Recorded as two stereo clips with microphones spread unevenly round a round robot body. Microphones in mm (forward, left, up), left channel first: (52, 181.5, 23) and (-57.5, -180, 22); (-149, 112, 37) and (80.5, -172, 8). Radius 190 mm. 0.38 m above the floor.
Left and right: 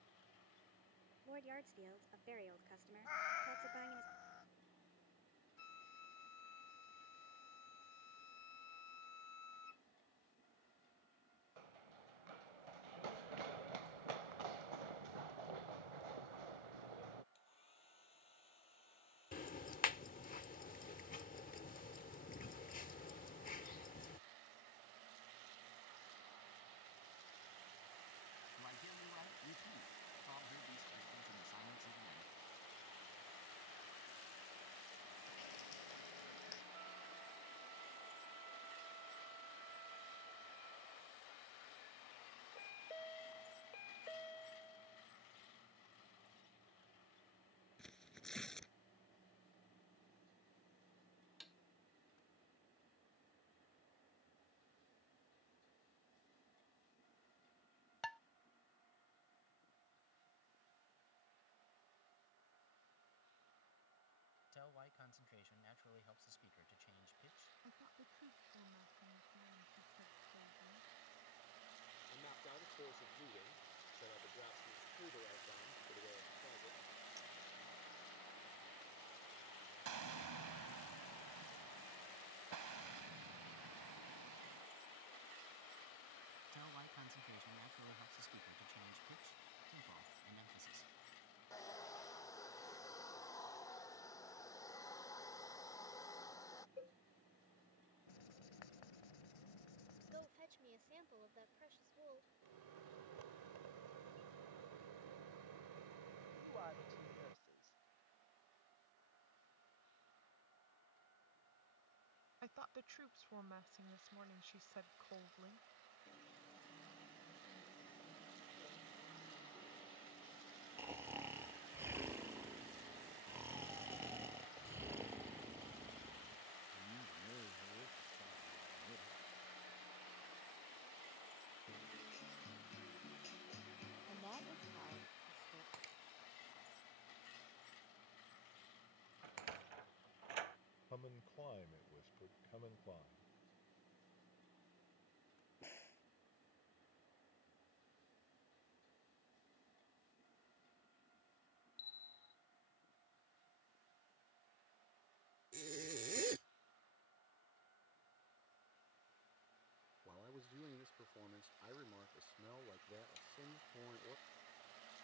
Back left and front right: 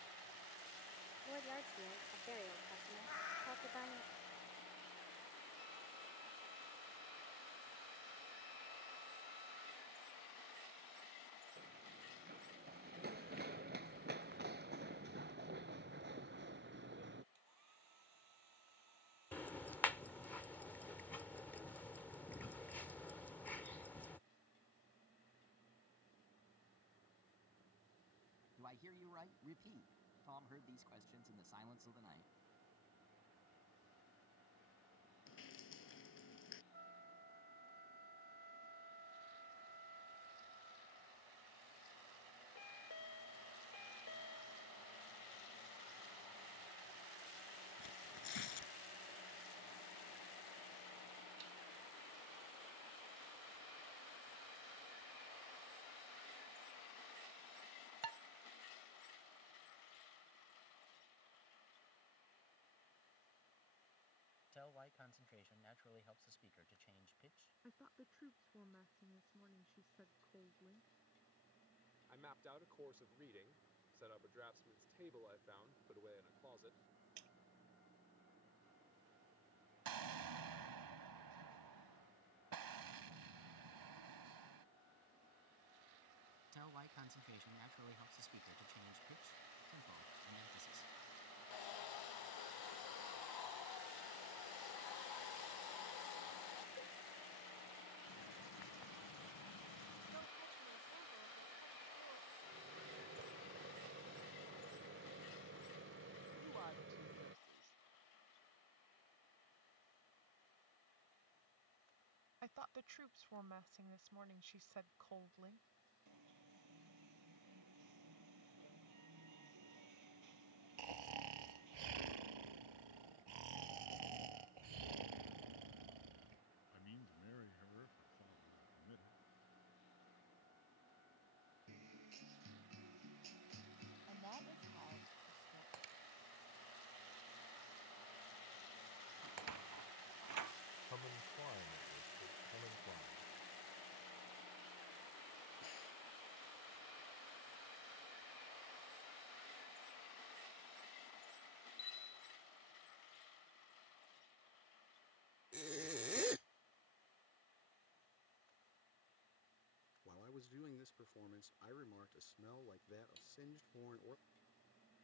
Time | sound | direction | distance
1.2 | a woman speaking | 140° right | ?
3.0 | a cat meowing | 70° left | ?
5.6 | a flute | 90° left | ?
11.6 | running footsteps | 115° right | ?
17.4 | a hair dryer | straight ahead | ?
19.3 | ticking | 40° left | ?
28.6 | a man speaking | 30° left | ?
35.3 | dripping | 70° left | ?
36.7 | a flute | 110° right | ?
42.5 | a chime | 80° left | ?
47.8 | tearing paper | 160° left | ?
51.4 | tapping | 15° right | ?
58.0 | dishes clattering | 15° right | ?
64.5 | a man speaking | 40° left | ?
67.6 | a woman speaking | 140° right | ?
72.1 | a man speaking | 20° left | ?
77.2 | a splash | 25° right | ?
79.8 | an explosion | 70° right | ?
86.5 | a man speaking | 75° right | ?
91.5 | a hair dryer | 155° left | ?
96.8 | a cowbell | 65° left | ?
98.1 | writing | 85° left | ?
100.1 | a woman speaking | 45° right | ?
102.4 | a microwave | 100° right | ?
106.3 | a woman speaking | 90° right | ?
112.4 | a woman speaking | 65° right | ?
116.0 | an alarm | 5° right | ?
120.8 | snoring | 25° right | ?
126.7 | a man speaking | 155° left | ?
131.7 | a guitar | straight ahead | ?
134.1 | a woman speaking | 15° right | ?
135.7 | breaking glass | 65° right | ?
139.2 | a sliding door | 90° right | ?
140.9 | a man speaking | 140° left | ?
145.6 | a crack | 155° left | ?
151.8 | a bell | 85° left | ?
155.5 | a zipper | 120° right | ?
160.1 | a man speaking | 170° left | ?
163.2 | tapping | 25° left | ?